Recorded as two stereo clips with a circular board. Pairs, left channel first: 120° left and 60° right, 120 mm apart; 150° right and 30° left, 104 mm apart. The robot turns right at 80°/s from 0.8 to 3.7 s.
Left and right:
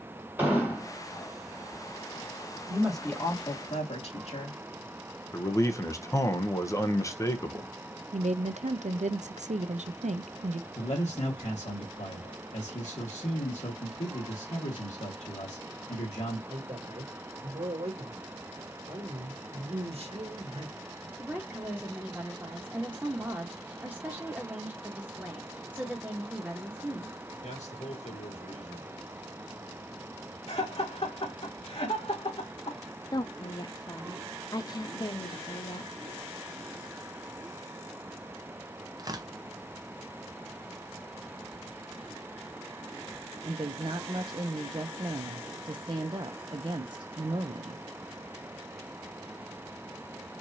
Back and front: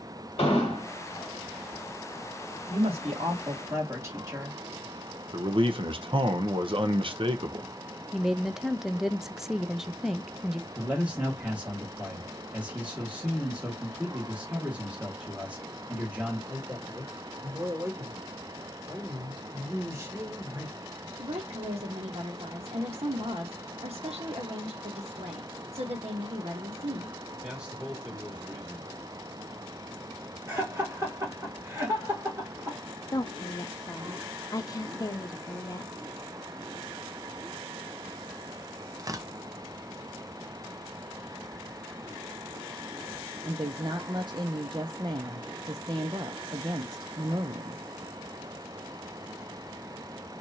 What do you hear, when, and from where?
0.4 s an explosion: 135° right, 2.5 m; by 0.9 s 130° right, 2.5 m
2.7 s a woman speaking: 10° left, 2 m; by 4.6 s 90° left, 2 m
5.3 s a man speaking: 60° left, 0.7 m
8.1 s a woman speaking: 55° right, 0.5 m
10.8 s a man speaking: 110° left, 1.7 m
16.5 s a man speaking: 30° right, 1.7 m
21.2 s a woman speaking: 15° left, 1.1 m
27.4 s a man speaking: 110° left, 2.5 m
30.5 s laughter: 85° left, 2 m
33.1 s a woman speaking: 170° left, 0.6 m
39.0 s tearing paper: 15° right, 0.6 m
43.4 s a woman speaking: 15° right, 0.5 m